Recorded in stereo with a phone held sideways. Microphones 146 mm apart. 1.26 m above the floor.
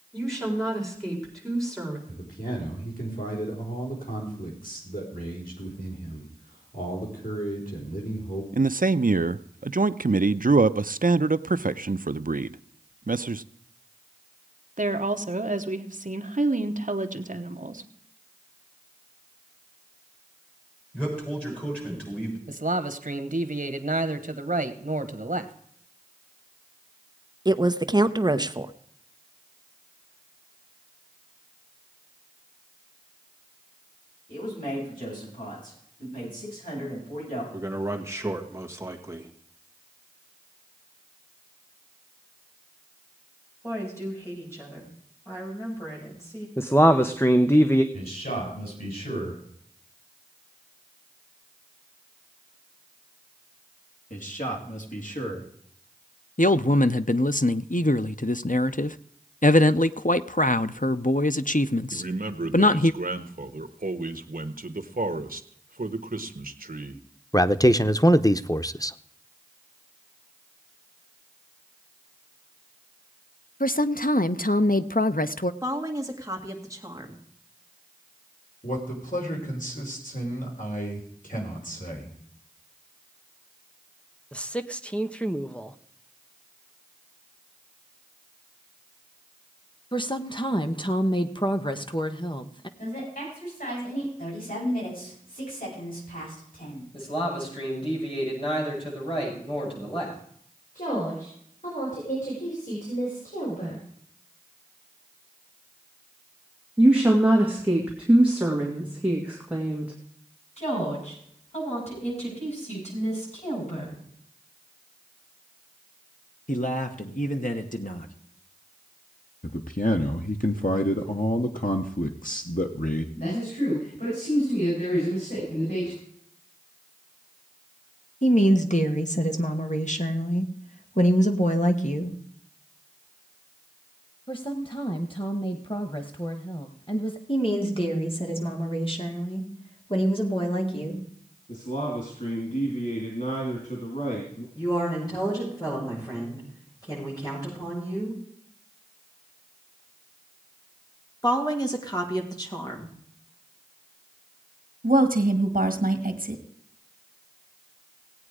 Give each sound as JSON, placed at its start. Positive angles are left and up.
{"t": 0.1, "sound": "a woman speaking", "side_deg": 5, "distance_m": 4.5}
{"t": 2.1, "sound": "a man speaking", "side_deg": 80, "distance_m": 4.5}
{"t": 8.5, "sound": "a man speaking", "side_deg": -70, "distance_m": 0.5}
{"t": 14.8, "sound": "a woman speaking", "side_deg": -65, "distance_m": 1.1}
{"t": 20.9, "sound": "a man speaking", "side_deg": 10, "distance_m": 7.0}
{"t": 22.5, "sound": "a man speaking", "side_deg": -70, "distance_m": 1.2}
{"t": 27.4, "sound": "a woman speaking", "side_deg": -30, "distance_m": 0.7}
{"t": 34.3, "sound": "a man speaking", "side_deg": 70, "distance_m": 10.0}
{"t": 37.5, "sound": "a man speaking", "side_deg": -20, "distance_m": 1.8}
{"t": 43.6, "sound": "a woman speaking", "side_deg": 20, "distance_m": 5.5}
{"t": 46.6, "sound": "a man speaking", "side_deg": 15, "distance_m": 0.7}
{"t": 47.9, "sound": "a man speaking", "side_deg": 85, "distance_m": 7.5}
{"t": 54.1, "sound": "a man speaking", "side_deg": 60, "distance_m": 3.0}
{"t": 56.4, "sound": "a man speaking", "side_deg": 65, "distance_m": 0.5}
{"t": 61.9, "sound": "a man speaking", "side_deg": -80, "distance_m": 1.1}
{"t": 67.3, "sound": "a man speaking", "side_deg": 25, "distance_m": 0.5}
{"t": 73.6, "sound": "a woman speaking", "side_deg": 75, "distance_m": 0.6}
{"t": 75.6, "sound": "a woman speaking", "side_deg": -20, "distance_m": 2.0}
{"t": 78.6, "sound": "a man speaking", "side_deg": 65, "distance_m": 4.0}
{"t": 84.3, "sound": "a man speaking", "side_deg": 10, "distance_m": 0.8}
{"t": 89.9, "sound": "a woman speaking", "side_deg": 35, "distance_m": 1.0}
{"t": 92.8, "sound": "a woman speaking", "side_deg": 85, "distance_m": 9.0}
{"t": 94.2, "sound": "a woman speaking", "side_deg": 80, "distance_m": 9.5}
{"t": 96.9, "sound": "a man speaking", "side_deg": 35, "distance_m": 7.5}
{"t": 100.8, "sound": "a woman speaking", "side_deg": 65, "distance_m": 5.0}
{"t": 106.8, "sound": "a woman speaking", "side_deg": -10, "distance_m": 2.5}
{"t": 110.6, "sound": "a woman speaking", "side_deg": 50, "distance_m": 9.5}
{"t": 116.5, "sound": "a man speaking", "side_deg": 65, "distance_m": 1.1}
{"t": 119.4, "sound": "a man speaking", "side_deg": 70, "distance_m": 0.9}
{"t": 123.2, "sound": "a man speaking", "side_deg": 85, "distance_m": 8.5}
{"t": 128.2, "sound": "a woman speaking", "side_deg": 55, "distance_m": 1.4}
{"t": 134.3, "sound": "a woman speaking", "side_deg": 35, "distance_m": 0.9}
{"t": 137.3, "sound": "a woman speaking", "side_deg": 40, "distance_m": 2.5}
{"t": 141.5, "sound": "a man speaking", "side_deg": 65, "distance_m": 3.0}
{"t": 144.6, "sound": "a woman speaking", "side_deg": 30, "distance_m": 6.5}
{"t": 151.2, "sound": "a woman speaking", "side_deg": 25, "distance_m": 2.5}
{"t": 154.8, "sound": "a woman speaking", "side_deg": -80, "distance_m": 1.9}